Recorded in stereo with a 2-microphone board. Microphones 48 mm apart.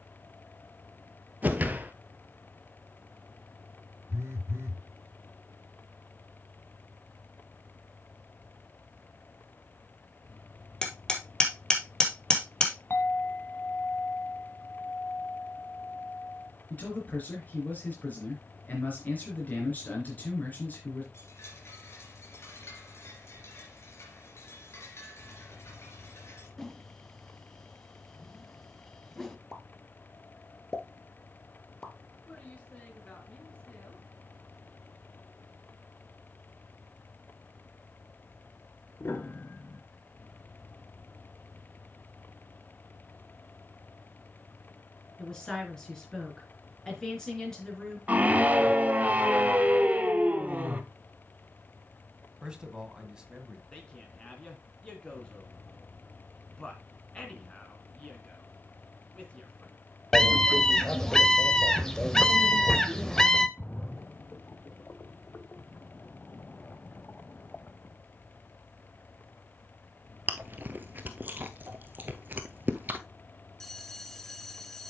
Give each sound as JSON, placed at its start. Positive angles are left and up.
{"t": 1.4, "sound": "a whoosh", "side_deg": -35, "distance_m": 0.9}
{"t": 4.1, "sound": "a phone buzzing", "side_deg": -65, "distance_m": 1.1}
{"t": 10.8, "sound": "hammering", "side_deg": 20, "distance_m": 2.0}
{"t": 12.9, "sound": "a clink", "side_deg": 45, "distance_m": 1.5}
{"t": 16.7, "sound": "a man speaking", "side_deg": 40, "distance_m": 3.5}
{"t": 21.1, "sound": "a chime", "side_deg": 65, "distance_m": 3.0}
{"t": 26.6, "sound": "a whoosh", "side_deg": 5, "distance_m": 1.1}
{"t": 29.5, "sound": "a pop", "side_deg": 15, "distance_m": 1.1}
{"t": 32.3, "sound": "a woman speaking", "side_deg": 30, "distance_m": 3.0}
{"t": 39.0, "sound": "a piano", "side_deg": 55, "distance_m": 1.6}
{"t": 45.2, "sound": "a woman speaking", "side_deg": 15, "distance_m": 4.0}
{"t": 48.1, "sound": "a scream", "side_deg": -35, "distance_m": 1.3}
{"t": 52.4, "sound": "a man speaking", "side_deg": -20, "distance_m": 1.6}
{"t": 53.7, "sound": "a man speaking", "side_deg": 20, "distance_m": 3.0}
{"t": 60.1, "sound": "a scream", "side_deg": 10, "distance_m": 0.9}
{"t": 63.6, "sound": "a splash", "side_deg": 35, "distance_m": 0.7}
{"t": 70.3, "sound": "chewing", "side_deg": -40, "distance_m": 1.0}
{"t": 73.6, "sound": "a bell", "side_deg": 5, "distance_m": 0.8}